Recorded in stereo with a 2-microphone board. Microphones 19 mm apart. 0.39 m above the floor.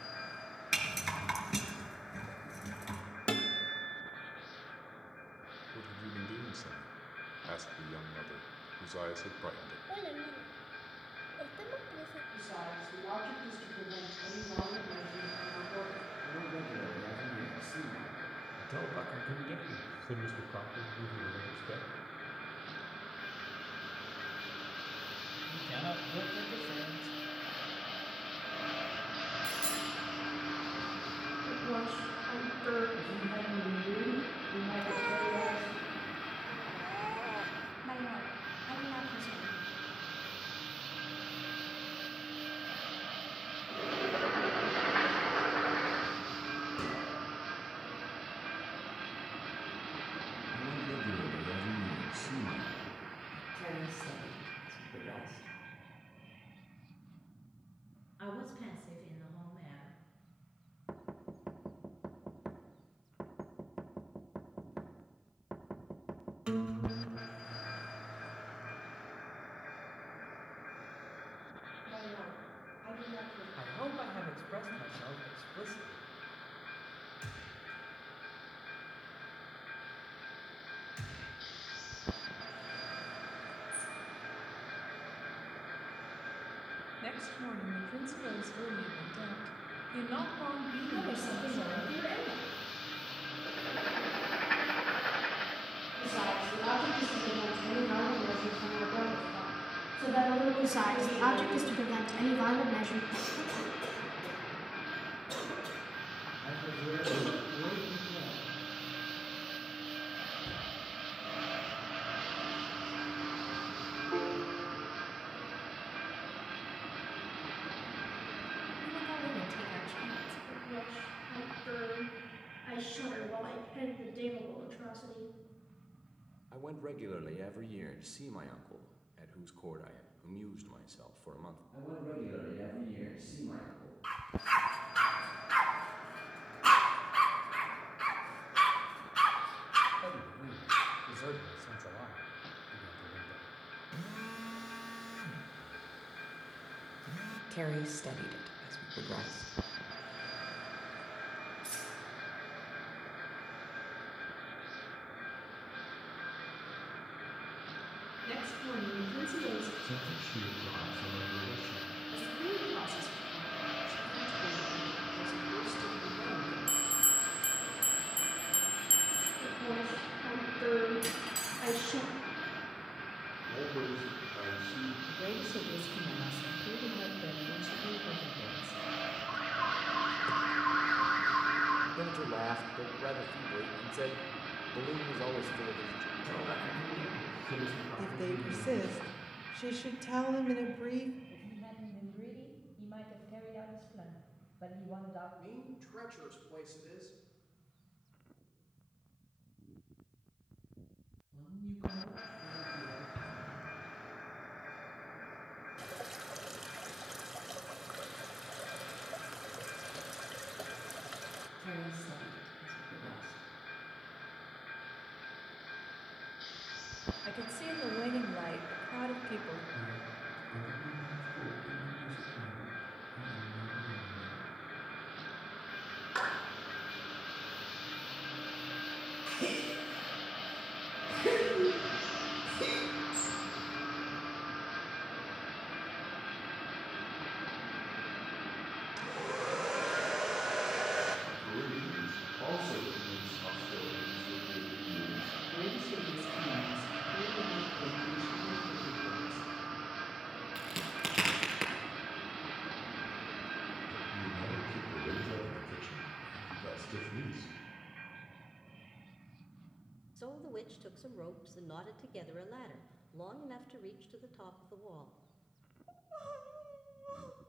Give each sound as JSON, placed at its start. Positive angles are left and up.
{"t": 0.7, "sound": "a rattle", "side_deg": -5, "distance_m": 1.9}
{"t": 3.3, "sound": "a guitar", "side_deg": 65, "distance_m": 1.0}
{"t": 5.7, "sound": "a man speaking", "side_deg": 15, "distance_m": 1.0}
{"t": 9.9, "sound": "a child speaking", "side_deg": -40, "distance_m": 1.0}
{"t": 12.3, "sound": "a woman speaking", "side_deg": 70, "distance_m": 8.5}
{"t": 16.2, "sound": "a man speaking", "side_deg": 70, "distance_m": 4.5}
{"t": 18.6, "sound": "a man speaking", "side_deg": 25, "distance_m": 1.3}
{"t": 25.5, "sound": "a man speaking", "side_deg": -20, "distance_m": 1.5}
{"t": 29.4, "sound": "a bicycle bell", "side_deg": 45, "distance_m": 5.0}
{"t": 31.4, "sound": "a woman speaking", "side_deg": -5, "distance_m": 2.0}
{"t": 33.0, "sound": "a woman speaking", "side_deg": 35, "distance_m": 3.0}
{"t": 34.8, "sound": "a cat meowing", "side_deg": -65, "distance_m": 0.5}
{"t": 37.8, "sound": "a woman speaking", "side_deg": 40, "distance_m": 3.0}
{"t": 43.7, "sound": "writing", "side_deg": 90, "distance_m": 8.5}
{"t": 46.8, "sound": "a gunshot", "side_deg": 25, "distance_m": 4.0}
{"t": 50.5, "sound": "a man speaking", "side_deg": 5, "distance_m": 2.5}
{"t": 53.5, "sound": "a woman speaking", "side_deg": 55, "distance_m": 6.0}
{"t": 58.2, "sound": "a woman speaking", "side_deg": 70, "distance_m": 6.0}
{"t": 60.9, "sound": "knocking", "side_deg": -15, "distance_m": 0.9}
{"t": 66.5, "sound": "a guitar", "side_deg": -50, "distance_m": 1.3}
{"t": 71.9, "sound": "a woman speaking", "side_deg": 65, "distance_m": 7.5}
{"t": 73.6, "sound": "a man speaking", "side_deg": 50, "distance_m": 2.0}
{"t": 77.2, "sound": "a gunshot", "side_deg": 55, "distance_m": 2.5}
{"t": 83.7, "sound": "a bird", "side_deg": 25, "distance_m": 1.7}
{"t": 87.0, "sound": "a woman speaking", "side_deg": 30, "distance_m": 2.0}
{"t": 90.9, "sound": "a woman speaking", "side_deg": 45, "distance_m": 4.5}
{"t": 93.5, "sound": "writing", "side_deg": 55, "distance_m": 2.5}
{"t": 96.0, "sound": "a woman speaking", "side_deg": 80, "distance_m": 8.0}
{"t": 100.6, "sound": "a woman speaking", "side_deg": -15, "distance_m": 3.0}
{"t": 103.1, "sound": "a cough", "side_deg": 25, "distance_m": 3.0}
{"t": 106.3, "sound": "a man speaking", "side_deg": 55, "distance_m": 7.0}
{"t": 110.4, "sound": "a cupboard door", "side_deg": 65, "distance_m": 4.0}
{"t": 114.1, "sound": "a piano", "side_deg": -35, "distance_m": 2.5}
{"t": 118.8, "sound": "a woman speaking", "side_deg": -10, "distance_m": 2.5}
{"t": 120.5, "sound": "a woman speaking", "side_deg": 75, "distance_m": 5.5}
{"t": 126.5, "sound": "a man speaking", "side_deg": -20, "distance_m": 1.0}
{"t": 131.7, "sound": "a man speaking", "side_deg": 70, "distance_m": 7.0}
{"t": 134.0, "sound": "a dog barking", "side_deg": 35, "distance_m": 2.0}
{"t": 140.0, "sound": "a man speaking", "side_deg": 10, "distance_m": 1.5}
{"t": 143.9, "sound": "a phone buzzing", "side_deg": 15, "distance_m": 0.8}
{"t": 147.5, "sound": "a woman speaking", "side_deg": 10, "distance_m": 1.2}
{"t": 151.6, "sound": "a dropped coin", "side_deg": 30, "distance_m": 6.5}
{"t": 158.2, "sound": "a woman speaking", "side_deg": 65, "distance_m": 4.0}
{"t": 159.8, "sound": "a man speaking", "side_deg": 35, "distance_m": 4.0}
{"t": 162.1, "sound": "a woman speaking", "side_deg": -10, "distance_m": 3.5}
{"t": 166.7, "sound": "a bell", "side_deg": 20, "distance_m": 3.5}
{"t": 169.4, "sound": "a woman speaking", "side_deg": 35, "distance_m": 6.5}
{"t": 171.0, "sound": "cutlery clinking", "side_deg": -5, "distance_m": 1.7}
{"t": 173.3, "sound": "a man speaking", "side_deg": 25, "distance_m": 5.5}
{"t": 175.1, "sound": "a woman speaking", "side_deg": -30, "distance_m": 1.9}
{"t": 179.3, "sound": "an alarm", "side_deg": 40, "distance_m": 0.9}
{"t": 182.0, "sound": "a man speaking", "side_deg": -25, "distance_m": 1.2}
{"t": 186.1, "sound": "a man speaking", "side_deg": 60, "distance_m": 4.5}
{"t": 188.0, "sound": "a woman speaking", "side_deg": 0, "distance_m": 1.3}
{"t": 191.3, "sound": "a woman speaking", "side_deg": 45, "distance_m": 1.8}
{"t": 195.4, "sound": "a woman speaking", "side_deg": 30, "distance_m": 6.5}
{"t": 201.3, "sound": "a woman speaking", "side_deg": 30, "distance_m": 6.0}
{"t": 203.2, "sound": "an explosion", "side_deg": 75, "distance_m": 0.9}
{"t": 205.8, "sound": "dripping", "side_deg": -15, "distance_m": 0.7}
{"t": 211.6, "sound": "a woman speaking", "side_deg": 70, "distance_m": 4.5}
{"t": 217.2, "sound": "a woman speaking", "side_deg": 20, "distance_m": 1.5}
{"t": 219.7, "sound": "a man speaking", "side_deg": -25, "distance_m": 3.0}
{"t": 226.2, "sound": "a clap", "side_deg": 55, "distance_m": 4.0}
{"t": 229.3, "sound": "a gasp", "side_deg": 50, "distance_m": 3.5}
{"t": 233.1, "sound": "a bird", "side_deg": 70, "distance_m": 3.0}
{"t": 239.0, "sound": "a hair dryer", "side_deg": -20, "distance_m": 3.0}
{"t": 241.3, "sound": "a man speaking", "side_deg": 45, "distance_m": 8.0}
{"t": 245.4, "sound": "a woman speaking", "side_deg": 35, "distance_m": 7.0}
{"t": 250.6, "sound": "a crack", "side_deg": 0, "distance_m": 3.0}
{"t": 253.9, "sound": "a man speaking", "side_deg": 40, "distance_m": 4.0}
{"t": 260.2, "sound": "a woman speaking", "side_deg": 35, "distance_m": 0.9}
{"t": 265.9, "sound": "crying", "side_deg": -45, "distance_m": 2.0}